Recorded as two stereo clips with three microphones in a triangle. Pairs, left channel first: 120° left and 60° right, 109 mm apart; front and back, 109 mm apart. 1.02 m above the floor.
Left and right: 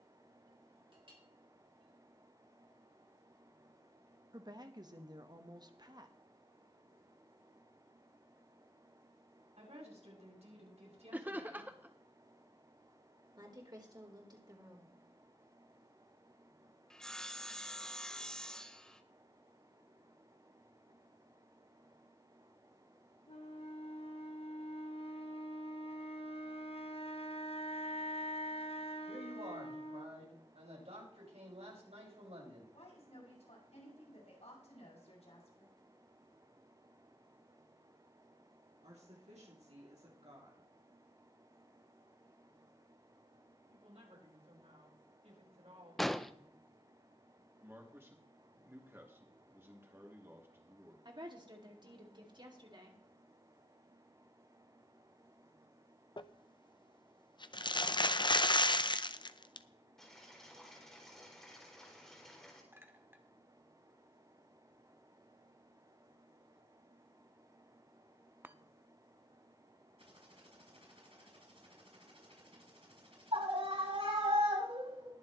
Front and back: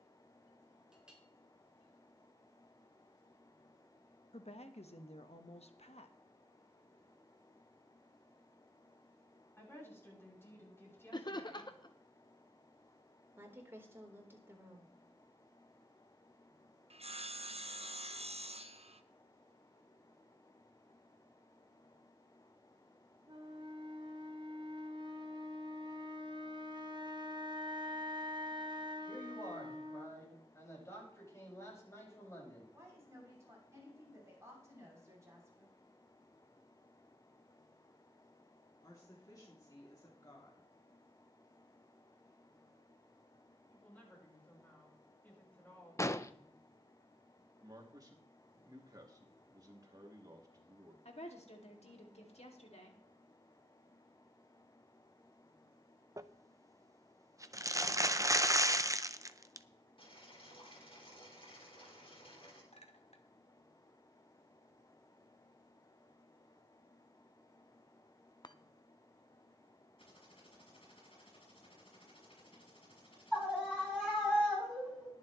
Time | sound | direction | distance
0.9 | a clink | 95° right | 3 m
4.3 | a woman speaking | 10° right | 1.3 m
9.6 | a woman speaking | 70° right | 7 m
11.1 | laughter | 5° left | 0.7 m
13.4 | a woman speaking | 110° right | 4 m
16.9 | sawing | 155° right | 0.8 m
23.3 | a flute | 140° left | 1.1 m
29.1 | a man speaking | 65° right | 6 m
32.7 | a woman speaking | 115° left | 7 m
38.8 | a woman speaking | 55° right | 2.5 m
43.7 | a woman speaking | 75° right | 5.5 m
46.0 | an explosion | 35° left | 0.5 m
47.6 | a man speaking | 125° right | 2.5 m
51.0 | a woman speaking | 15° right | 2.5 m
56.2 | crumpling | 135° left | 0.5 m
60.0 | boiling | 35° left | 4 m
62.7 | a clink | 10° left | 1.3 m
68.4 | a chime | 5° left | 0.6 m
70.0 | typing on a keyboard | 35° right | 6 m
73.3 | a scream | 85° right | 8.5 m